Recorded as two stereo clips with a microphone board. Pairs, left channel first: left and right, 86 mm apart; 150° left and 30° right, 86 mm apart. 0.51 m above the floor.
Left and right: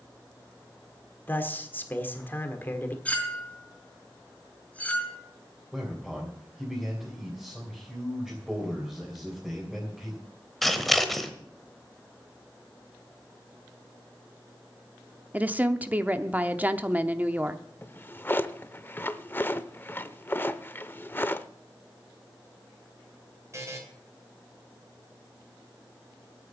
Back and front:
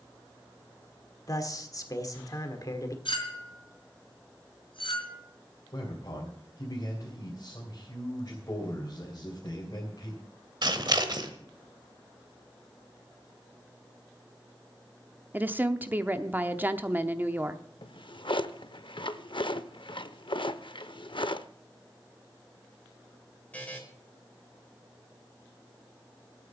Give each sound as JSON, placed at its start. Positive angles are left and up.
{"t": 1.3, "sound": "a man speaking", "azimuth_deg": 145, "distance_m": 1.5}
{"t": 3.0, "sound": "a clink", "azimuth_deg": 160, "distance_m": 3.0}
{"t": 5.7, "sound": "a man speaking", "azimuth_deg": -170, "distance_m": 3.0}
{"t": 10.6, "sound": "scissors", "azimuth_deg": 0, "distance_m": 1.3}
{"t": 15.3, "sound": "a woman speaking", "azimuth_deg": -55, "distance_m": 0.7}
{"t": 17.8, "sound": "a drawer", "azimuth_deg": 150, "distance_m": 0.6}
{"t": 23.5, "sound": "a buzzer", "azimuth_deg": -140, "distance_m": 2.5}